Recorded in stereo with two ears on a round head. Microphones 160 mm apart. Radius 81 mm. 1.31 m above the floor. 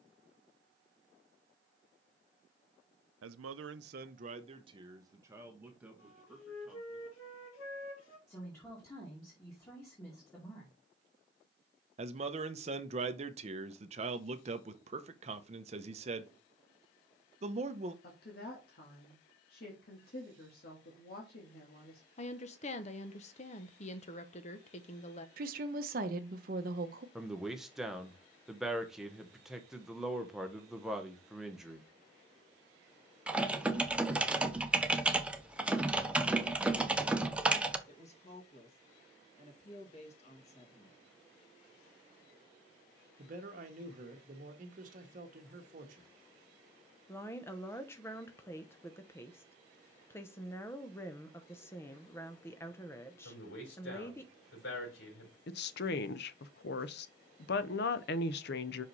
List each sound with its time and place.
3.2 s a man speaking: 85° right, 0.6 m; by 7.0 s centre (ahead or behind), 1.9 m
6.0 s a flute: 85° left, 3 m
8.3 s a woman speaking: 15° left (ahead or behind), 2 m
12.0 s a man speaking: 35° right (ahead or behind), 0.8 m
18.0 s a woman speaking: 55° left (ahead or behind), 1.8 m
22.2 s a woman speaking: 40° left (ahead or behind), 0.9 m
25.4 s a woman speaking: 50° right (ahead or behind), 0.9 m
27.1 s a man speaking: centre (ahead or behind), 1.0 m
33.3 s typing on a keyboard: 5° right (ahead or behind), 0.8 m
37.9 s a woman speaking: 40° left (ahead or behind), 1.9 m
43.2 s a man speaking: 45° right (ahead or behind), 1.4 m
47.1 s a woman speaking: 15° left (ahead or behind), 0.9 m
53.2 s a man speaking: 85° left, 4.5 m
55.5 s a woman speaking: 65° left (ahead or behind), 0.6 m